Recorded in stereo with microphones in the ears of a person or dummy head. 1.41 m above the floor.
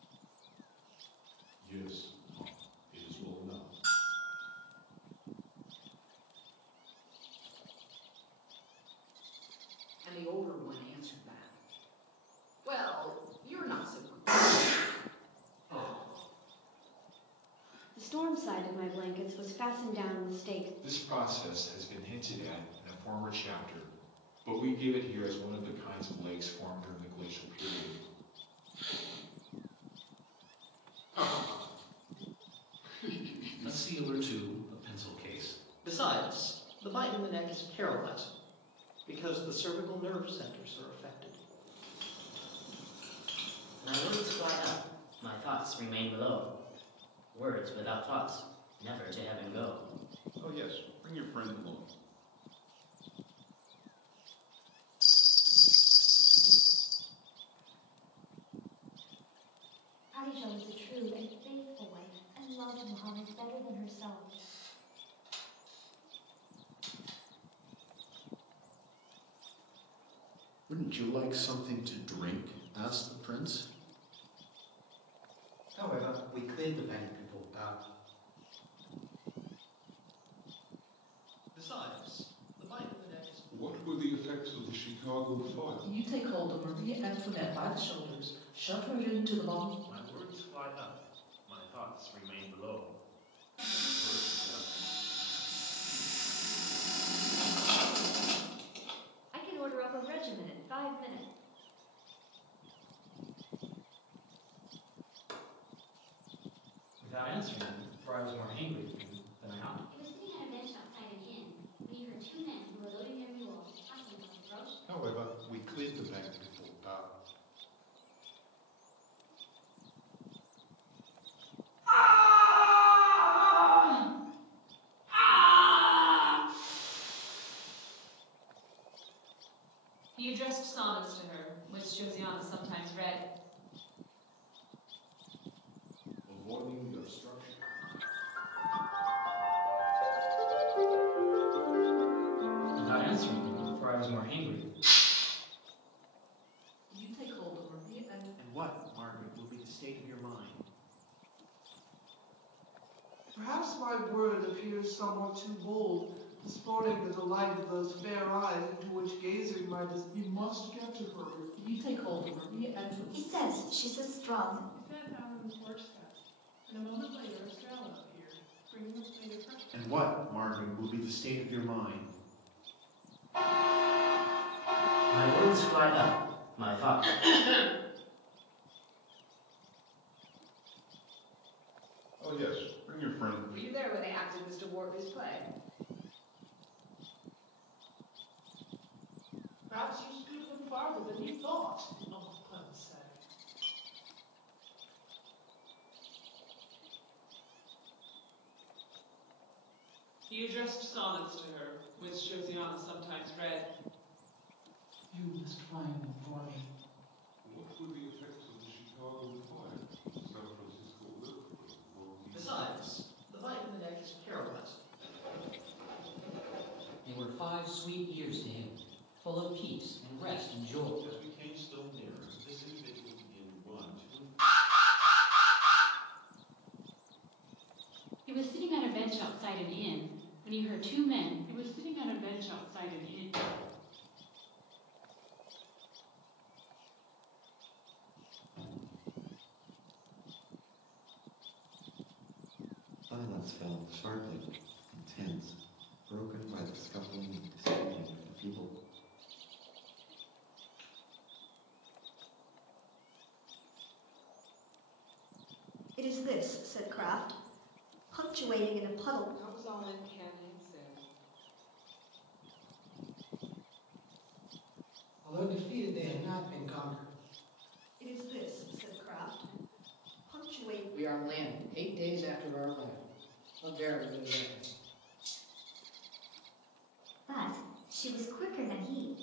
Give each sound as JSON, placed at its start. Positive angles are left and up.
{"t": 1.6, "sound": "a man speaking", "side_deg": -45, "distance_m": 1.4}
{"t": 3.8, "sound": "a bell", "side_deg": -35, "distance_m": 1.8}
{"t": 10.1, "sound": "a woman speaking", "side_deg": -20, "distance_m": 0.9}
{"t": 14.3, "sound": "a gunshot", "side_deg": -50, "distance_m": 0.9}
{"t": 15.7, "sound": "laughter", "side_deg": -65, "distance_m": 1.1}
{"t": 18.0, "sound": "a woman speaking", "side_deg": 5, "distance_m": 0.6}
{"t": 20.8, "sound": "a man speaking", "side_deg": -55, "distance_m": 1.3}
{"t": 27.6, "sound": "a squeak", "side_deg": -55, "distance_m": 1.2}
{"t": 31.2, "sound": "laughter", "side_deg": 65, "distance_m": 0.6}
{"t": 33.6, "sound": "a man speaking", "side_deg": -35, "distance_m": 0.9}
{"t": 35.8, "sound": "a man speaking", "side_deg": 10, "distance_m": 0.6}
{"t": 41.5, "sound": "writing", "side_deg": -10, "distance_m": 0.8}
{"t": 43.8, "sound": "a man speaking", "side_deg": -60, "distance_m": 1.1}
{"t": 50.4, "sound": "a man speaking", "side_deg": -45, "distance_m": 0.5}
{"t": 55.0, "sound": "a bell", "side_deg": 60, "distance_m": 0.5}
{"t": 60.1, "sound": "a woman speaking", "side_deg": 0, "distance_m": 1.0}
{"t": 64.4, "sound": "a camera shutter", "side_deg": -40, "distance_m": 1.5}
{"t": 70.7, "sound": "a man speaking", "side_deg": -55, "distance_m": 0.6}
{"t": 75.8, "sound": "a man speaking", "side_deg": -60, "distance_m": 1.2}
{"t": 81.5, "sound": "a man speaking", "side_deg": 0, "distance_m": 0.9}
{"t": 83.5, "sound": "a man speaking", "side_deg": -50, "distance_m": 1.0}
{"t": 85.8, "sound": "a woman speaking", "side_deg": -20, "distance_m": 1.1}
{"t": 89.9, "sound": "a man speaking", "side_deg": -10, "distance_m": 0.9}
{"t": 93.6, "sound": "a cupboard door", "side_deg": -35, "distance_m": 1.4}
{"t": 97.4, "sound": "a rattle", "side_deg": 5, "distance_m": 0.8}
{"t": 99.3, "sound": "a woman speaking", "side_deg": -10, "distance_m": 0.5}
{"t": 105.3, "sound": "chopping", "side_deg": -40, "distance_m": 0.7}
{"t": 107.0, "sound": "a man speaking", "side_deg": -80, "distance_m": 1.7}
{"t": 109.9, "sound": "a woman speaking", "side_deg": -75, "distance_m": 1.5}
{"t": 114.9, "sound": "a man speaking", "side_deg": -40, "distance_m": 0.5}
{"t": 121.9, "sound": "a scream", "side_deg": -25, "distance_m": 1.5}
{"t": 126.5, "sound": "frying", "side_deg": -70, "distance_m": 1.6}
{"t": 130.2, "sound": "a woman speaking", "side_deg": -70, "distance_m": 1.1}
{"t": 136.3, "sound": "a man speaking", "side_deg": -35, "distance_m": 1.9}
{"t": 137.6, "sound": "a piano", "side_deg": 20, "distance_m": 0.6}
{"t": 142.8, "sound": "a man speaking", "side_deg": -85, "distance_m": 1.2}
{"t": 144.8, "sound": "breaking glass", "side_deg": -25, "distance_m": 1.7}
{"t": 146.9, "sound": "a woman speaking", "side_deg": -60, "distance_m": 1.6}
{"t": 148.4, "sound": "a man speaking", "side_deg": -20, "distance_m": 0.5}
{"t": 153.4, "sound": "a woman speaking", "side_deg": -90, "distance_m": 1.6}
{"t": 160.1, "sound": "a woman speaking", "side_deg": -20, "distance_m": 1.3}
{"t": 161.6, "sound": "a woman speaking", "side_deg": 25, "distance_m": 0.7}
{"t": 163.1, "sound": "a woman speaking", "side_deg": -75, "distance_m": 1.0}
{"t": 164.7, "sound": "a woman speaking", "side_deg": 0, "distance_m": 1.0}
{"t": 169.7, "sound": "a man speaking", "side_deg": -30, "distance_m": 0.5}
{"t": 173.3, "sound": "a buzzer", "side_deg": -55, "distance_m": 1.4}
{"t": 175.1, "sound": "a man speaking", "side_deg": -75, "distance_m": 0.9}
{"t": 177.0, "sound": "throat clearing", "side_deg": 0, "distance_m": 1.3}
{"t": 182.2, "sound": "a man speaking", "side_deg": 20, "distance_m": 0.6}
{"t": 183.5, "sound": "a woman speaking", "side_deg": -20, "distance_m": 0.7}
{"t": 189.7, "sound": "a woman speaking", "side_deg": -40, "distance_m": 1.9}
{"t": 193.6, "sound": "a clink", "side_deg": -5, "distance_m": 0.5}
{"t": 200.3, "sound": "a woman speaking", "side_deg": -30, "distance_m": 0.9}
{"t": 205.1, "sound": "a woman speaking", "side_deg": -65, "distance_m": 1.8}
{"t": 207.4, "sound": "a man speaking", "side_deg": -55, "distance_m": 0.6}
{"t": 212.3, "sound": "a man speaking", "side_deg": -75, "distance_m": 1.1}
{"t": 215.0, "sound": "writing", "side_deg": -55, "distance_m": 1.3}
{"t": 217.1, "sound": "a man speaking", "side_deg": 30, "distance_m": 0.6}
{"t": 221.0, "sound": "a man speaking", "side_deg": -40, "distance_m": 1.5}
{"t": 224.4, "sound": "an alarm", "side_deg": -65, "distance_m": 1.9}
{"t": 228.3, "sound": "a woman speaking", "side_deg": -55, "distance_m": 1.3}
{"t": 231.5, "sound": "a woman speaking", "side_deg": -20, "distance_m": 0.6}
{"t": 233.3, "sound": "a gunshot", "side_deg": -60, "distance_m": 0.9}
{"t": 238.6, "sound": "a cupboard door", "side_deg": -35, "distance_m": 0.7}
{"t": 243.1, "sound": "a man speaking", "side_deg": -50, "distance_m": 0.6}
{"t": 247.7, "sound": "a pop", "side_deg": -70, "distance_m": 0.7}
{"t": 250.8, "sound": "tapping", "side_deg": -35, "distance_m": 1.5}
{"t": 256.0, "sound": "a woman speaking", "side_deg": -70, "distance_m": 0.6}
{"t": 259.3, "sound": "a woman speaking", "side_deg": 25, "distance_m": 0.7}
{"t": 265.2, "sound": "a man speaking", "side_deg": -40, "distance_m": 1.5}
{"t": 268.0, "sound": "a woman speaking", "side_deg": -45, "distance_m": 1.1}
{"t": 270.9, "sound": "a man speaking", "side_deg": -60, "distance_m": 1.0}
{"t": 274.3, "sound": "a splash", "side_deg": -40, "distance_m": 1.0}
{"t": 277.3, "sound": "a woman speaking", "side_deg": -80, "distance_m": 1.6}